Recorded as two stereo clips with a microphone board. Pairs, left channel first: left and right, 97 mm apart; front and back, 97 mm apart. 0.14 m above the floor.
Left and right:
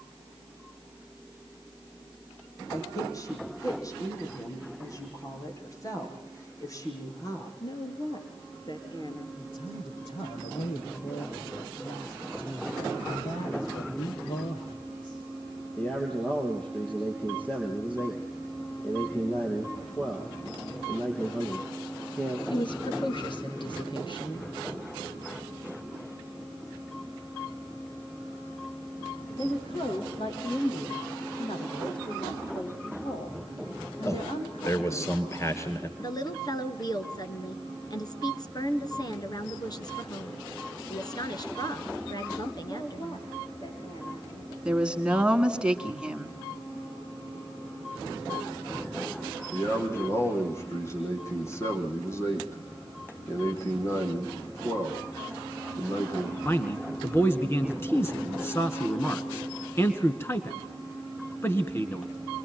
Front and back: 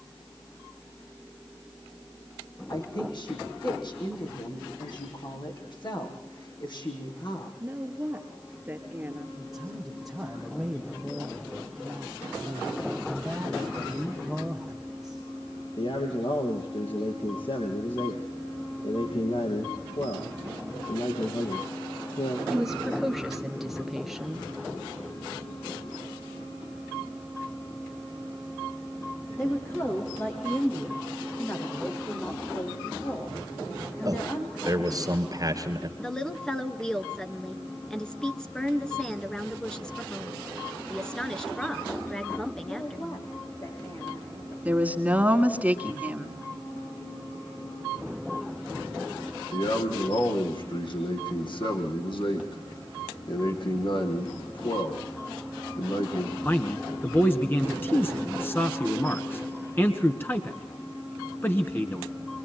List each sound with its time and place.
2.7 s a woman speaking: 35° left, 7 m
7.6 s a woman speaking: 115° left, 3 m
9.4 s a man speaking: 90° left, 3.5 m
15.8 s a man speaking: 15° left, 3.5 m
22.5 s a woman speaking: 95° left, 2 m
29.4 s a woman speaking: 65° left, 7.5 m
34.0 s a man speaking: 140° left, 3 m
36.0 s a woman speaking: 80° left, 1.8 m
42.6 s a woman speaking: 50° left, 7.5 m
44.6 s a woman speaking: 145° right, 1.7 m
49.5 s a man speaking: 30° left, 6.5 m
56.5 s a man speaking: 50° left, 1.5 m